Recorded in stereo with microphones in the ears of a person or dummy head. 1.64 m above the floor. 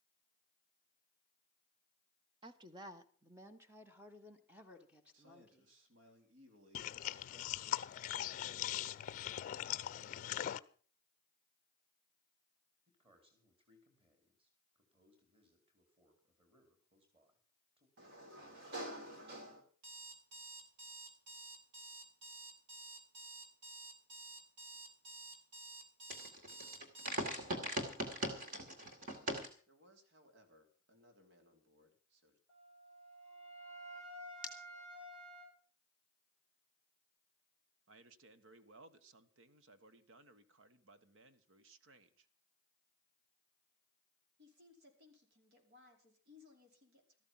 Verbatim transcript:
After that, the man tried harder than ever to catch the monkey. Scientist, smiling evilly. Kit Carson, with three companions, proposed a visit to a fork of a river close by. There was, however, another man on board, so to I understand very well that some things I've already done are regarded by the men as very strange. He seems to think he can get wives as easily as he gets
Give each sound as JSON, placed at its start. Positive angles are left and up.
{"t": 2.4, "sound": "a woman speaking", "side_deg": -30, "distance_m": 1.3}
{"t": 5.1, "sound": "a man speaking", "side_deg": -85, "distance_m": 4.0}
{"t": 6.8, "sound": "chewing", "side_deg": 50, "distance_m": 0.6}
{"t": 12.9, "sound": "a man speaking", "side_deg": -30, "distance_m": 4.5}
{"t": 18.0, "sound": "a sliding door", "side_deg": -65, "distance_m": 2.5}
{"t": 19.8, "sound": "an alarm clock", "side_deg": -65, "distance_m": 3.0}
{"t": 26.1, "sound": "a rattle", "side_deg": -50, "distance_m": 2.0}
{"t": 29.7, "sound": "a man speaking", "side_deg": -70, "distance_m": 3.5}
{"t": 32.5, "sound": "a flute", "side_deg": -40, "distance_m": 7.0}
{"t": 34.4, "sound": "breaking glass", "side_deg": -5, "distance_m": 1.8}
{"t": 37.9, "sound": "a man speaking", "side_deg": -75, "distance_m": 1.3}
{"t": 44.4, "sound": "a woman speaking", "side_deg": -60, "distance_m": 5.0}